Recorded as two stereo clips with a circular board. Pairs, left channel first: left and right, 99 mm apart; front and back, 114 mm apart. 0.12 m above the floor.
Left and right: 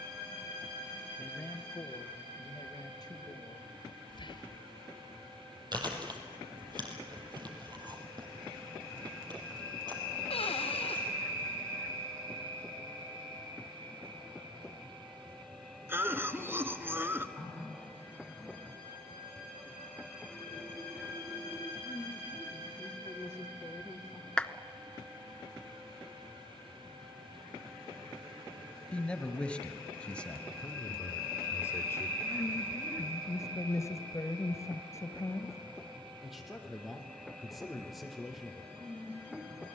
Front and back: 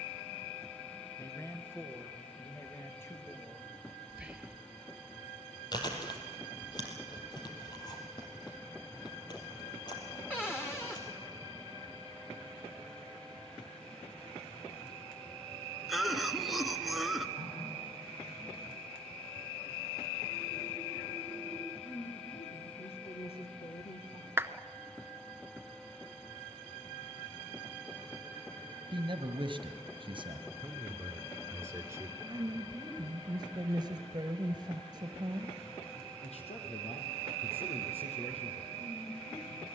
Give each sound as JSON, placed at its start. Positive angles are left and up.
{"t": 1.2, "sound": "a man speaking", "azimuth_deg": 35, "distance_m": 1.9}
{"t": 4.1, "sound": "whispering", "azimuth_deg": 100, "distance_m": 2.5}
{"t": 5.7, "sound": "chewing", "azimuth_deg": -50, "distance_m": 3.0}
{"t": 10.3, "sound": "a cupboard door", "azimuth_deg": 75, "distance_m": 3.5}
{"t": 15.9, "sound": "a cough", "azimuth_deg": -90, "distance_m": 1.4}
{"t": 17.4, "sound": "a running tap", "azimuth_deg": -5, "distance_m": 9.5}
{"t": 21.8, "sound": "a woman speaking", "azimuth_deg": 10, "distance_m": 3.5}
{"t": 24.4, "sound": "a clap", "azimuth_deg": 155, "distance_m": 0.9}
{"t": 28.9, "sound": "a man speaking", "azimuth_deg": 165, "distance_m": 1.8}
{"t": 30.6, "sound": "a man speaking", "azimuth_deg": 130, "distance_m": 1.9}
{"t": 32.2, "sound": "a woman speaking", "azimuth_deg": 140, "distance_m": 1.7}
{"t": 36.2, "sound": "a man speaking", "azimuth_deg": 0, "distance_m": 4.0}
{"t": 38.7, "sound": "a woman speaking", "azimuth_deg": -25, "distance_m": 7.0}